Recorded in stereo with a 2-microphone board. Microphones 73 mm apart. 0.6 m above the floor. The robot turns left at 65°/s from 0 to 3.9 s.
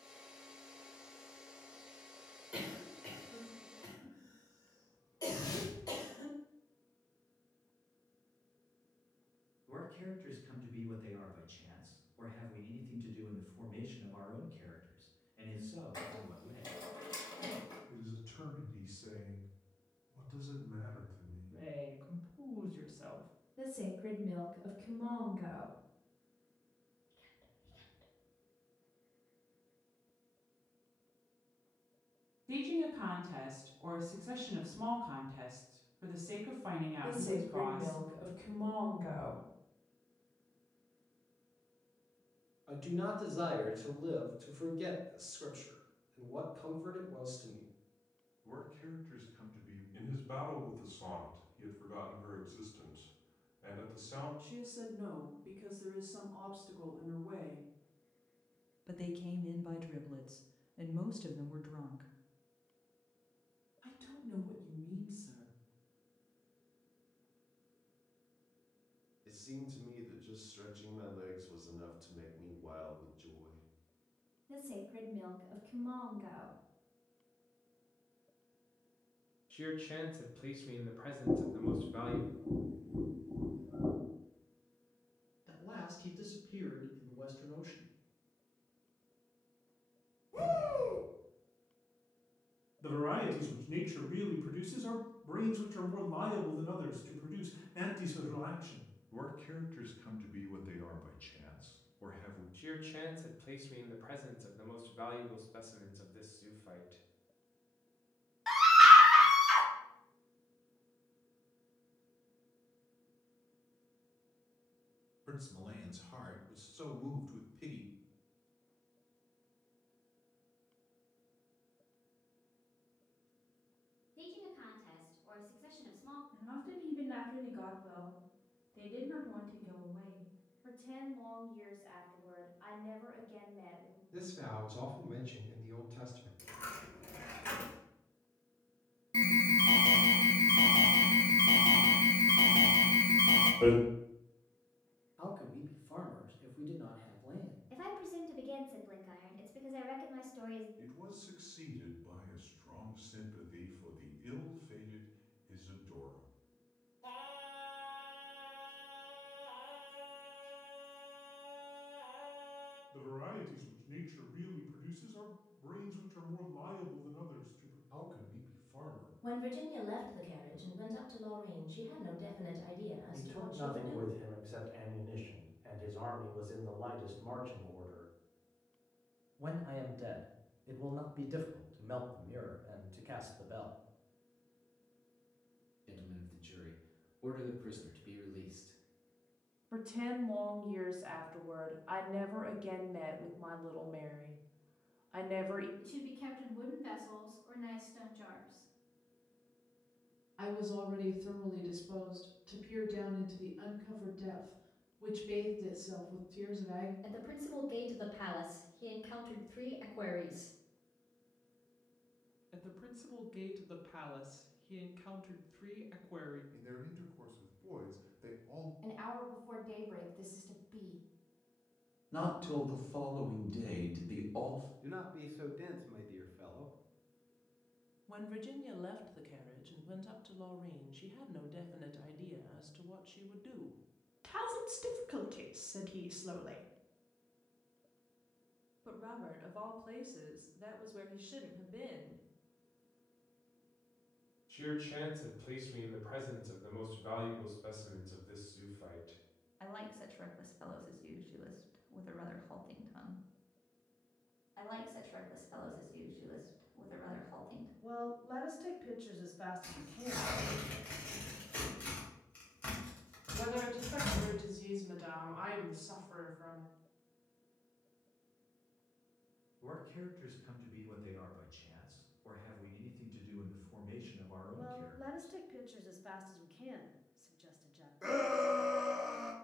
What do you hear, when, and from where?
2.5 s a cough: 20° right (ahead or behind), 1.8 m; by 6.3 s 60° left (ahead or behind), 1.8 m
5.3 s a whoosh: 55° left (ahead or behind), 0.5 m
9.7 s a man speaking: 30° left (ahead or behind), 1.5 m
15.9 s a squeak: 75° left (ahead or behind), 2.0 m
17.9 s a man speaking: 40° left (ahead or behind), 1.6 m
21.5 s a woman speaking: 10° left (ahead or behind), 1.2 m
23.6 s a woman speaking: 15° left (ahead or behind), 1.1 m
27.1 s whispering: 45° left (ahead or behind), 1.8 m
32.5 s a woman speaking: 45° right (ahead or behind), 0.9 m
37.0 s a woman speaking: 70° left (ahead or behind), 1.8 m
42.7 s a man speaking: centre (ahead or behind), 1.3 m
48.4 s a man speaking: 25° left (ahead or behind), 2.0 m
49.9 s a man speaking: 60° left (ahead or behind), 2 m
54.4 s a woman speaking: 30° right (ahead or behind), 0.7 m
58.9 s a woman speaking: 10° left (ahead or behind), 0.6 m
63.8 s a woman speaking: 30° left (ahead or behind), 1.4 m
69.2 s a man speaking: 5° right (ahead or behind), 1.1 m
74.5 s a woman speaking: 25° right (ahead or behind), 1.4 m
79.5 s a man speaking: 15° left (ahead or behind), 0.6 m
81.3 s tapping: 35° right (ahead or behind), 1.0 m
85.5 s a man speaking: 45° left (ahead or behind), 1.6 m
90.3 s a shout: 50° left (ahead or behind), 1.3 m
92.8 s a man speaking: 40° left (ahead or behind), 1.0 m
99.1 s a man speaking: 20° left (ahead or behind), 0.7 m
102.5 s a man speaking: 30° left (ahead or behind), 0.8 m
108.5 s a scream: 5° right (ahead or behind), 0.7 m
115.3 s a man speaking: 5° right (ahead or behind), 1.2 m
124.2 s a woman speaking: 30° left (ahead or behind), 1.4 m
126.3 s a woman speaking: 50° left (ahead or behind), 1.9 m
130.6 s a woman speaking: 20° left (ahead or behind), 1.5 m
134.1 s a man speaking: 15° left (ahead or behind), 1.8 m
136.4 s a dropped coin: 35° left (ahead or behind), 1.2 m
139.1 s an alarm: 60° left (ahead or behind), 0.6 m
143.6 s hammering: 55° left (ahead or behind), 1.8 m
145.2 s a man speaking: 25° left (ahead or behind), 1.0 m
147.7 s a woman speaking: 15° left (ahead or behind), 1.1 m
150.8 s a man speaking: 20° right (ahead or behind), 1.0 m
157.0 s singing: 50° left (ahead or behind), 1.8 m
162.9 s a man speaking: 55° left (ahead or behind), 1.5 m
167.9 s a man speaking: 10° right (ahead or behind), 1.5 m
169.2 s a woman speaking: 55° left (ahead or behind), 2 m
173.1 s a man speaking: 15° left (ahead or behind), 1.9 m
179.4 s a man speaking: 40° right (ahead or behind), 0.7 m
185.9 s a man speaking: 15° left (ahead or behind), 1.3 m
189.7 s a woman speaking: 15° right (ahead or behind), 0.6 m
195.8 s a woman speaking: 20° left (ahead or behind), 1.8 m
200.4 s a woman speaking: 15° right (ahead or behind), 1.8 m
207.0 s a woman speaking: 50° left (ahead or behind), 1.3 m
212.5 s a woman speaking: 5° left (ahead or behind), 0.7 m
216.5 s a man speaking: 40° right (ahead or behind), 0.7 m
218.8 s a woman speaking: 20° left (ahead or behind), 1.3 m
222.1 s a woman speaking: 25° left (ahead or behind), 1.2 m
224.8 s a man speaking: 30° right (ahead or behind), 0.6 m
228.1 s a woman speaking: 5° left (ahead or behind), 0.6 m
234.2 s a woman speaking: 15° right (ahead or behind), 0.8 m
238.8 s a woman speaking: 20° right (ahead or behind), 0.6 m
244.5 s a man speaking: 55° left (ahead or behind), 2 m
249.6 s a woman speaking: 15° left (ahead or behind), 0.6 m
254.6 s a woman speaking: 60° left (ahead or behind), 1.6 m
257.8 s a woman speaking: 10° left (ahead or behind), 1.2 m
259.6 s tearing paper: 25° left (ahead or behind), 1.7 m
263.3 s a woman speaking: 5° right (ahead or behind), 2 m
269.6 s a man speaking: 55° left (ahead or behind), 1.4 m
274.6 s a woman speaking: 10° right (ahead or behind), 0.6 m
278.0 s a shout: 5° right (ahead or behind), 0.7 m